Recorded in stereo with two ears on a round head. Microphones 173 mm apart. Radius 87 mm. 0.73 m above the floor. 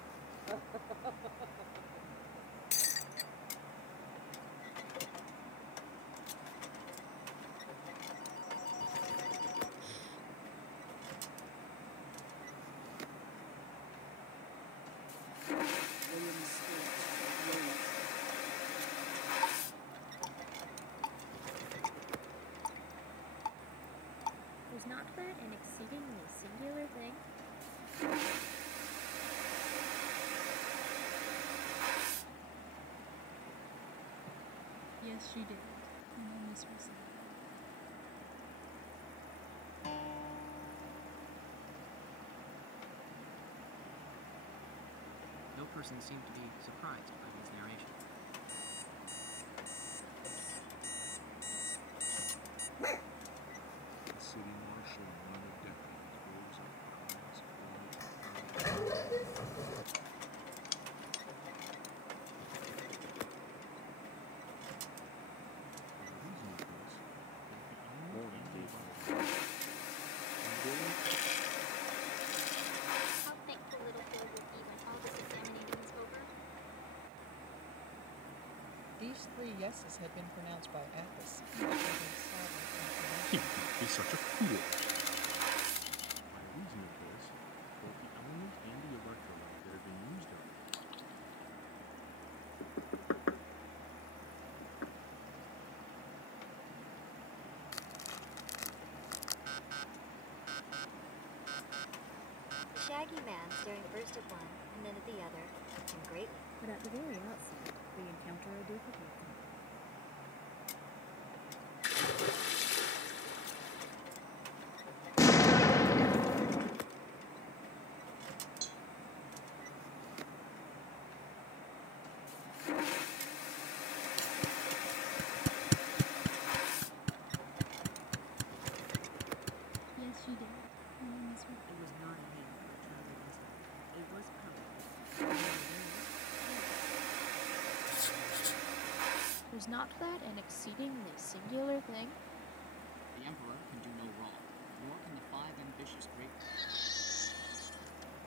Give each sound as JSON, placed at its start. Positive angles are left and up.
{"t": 0.5, "sound": "laughter", "side_deg": -20}
{"t": 2.7, "sound": "breaking glass", "side_deg": 40}
{"t": 8.1, "sound": "a phone ringing", "side_deg": 55}
{"t": 9.8, "sound": "breathing", "side_deg": -40}
{"t": 16.1, "sound": "a woman speaking", "side_deg": -55}
{"t": 19.4, "sound": "dripping", "side_deg": 25}
{"t": 24.7, "sound": "a woman speaking", "side_deg": -10}
{"t": 35.0, "sound": "a woman speaking", "side_deg": -45}
{"t": 39.8, "sound": "a guitar", "side_deg": 35}
{"t": 45.5, "sound": "a man speaking", "side_deg": -75}
{"t": 48.5, "sound": "an alarm clock", "side_deg": 15}
{"t": 52.8, "sound": "a dog barking", "side_deg": 15}
{"t": 54.1, "sound": "a man speaking", "side_deg": 60}
{"t": 58.0, "sound": "a sliding door", "side_deg": 15}
{"t": 59.9, "sound": "keys jangling", "side_deg": 50}
{"t": 66.0, "sound": "a man speaking", "side_deg": -35}
{"t": 68.1, "sound": "a man speaking", "side_deg": 25}
{"t": 71.0, "sound": "crushing", "side_deg": 40}
{"t": 73.2, "sound": "a woman speaking", "side_deg": 75}
{"t": 79.0, "sound": "a woman speaking", "side_deg": -30}
{"t": 83.3, "sound": "a man speaking", "side_deg": -75}
{"t": 84.7, "sound": "a camera shutter", "side_deg": 30}
{"t": 86.3, "sound": "a man speaking", "side_deg": 70}
{"t": 90.7, "sound": "a splash", "side_deg": 90}
{"t": 92.6, "sound": "knocking", "side_deg": 75}
{"t": 97.7, "sound": "tearing paper", "side_deg": 15}
{"t": 99.5, "sound": "an alarm", "side_deg": -50}
{"t": 102.7, "sound": "a woman speaking", "side_deg": -5}
{"t": 106.6, "sound": "a woman speaking", "side_deg": 10}
{"t": 111.8, "sound": "a splash", "side_deg": 60}
{"t": 115.2, "sound": "an explosion", "side_deg": 15}
{"t": 118.6, "sound": "a cowbell", "side_deg": -75}
{"t": 124.2, "sound": "tape being pulled", "side_deg": -70}
{"t": 130.0, "sound": "a woman speaking", "side_deg": 50}
{"t": 131.7, "sound": "a woman speaking", "side_deg": -70}
{"t": 137.9, "sound": "writing", "side_deg": 20}
{"t": 139.5, "sound": "a woman speaking", "side_deg": 20}
{"t": 143.2, "sound": "a man speaking", "side_deg": -35}
{"t": 146.4, "sound": "a baby crying", "side_deg": 20}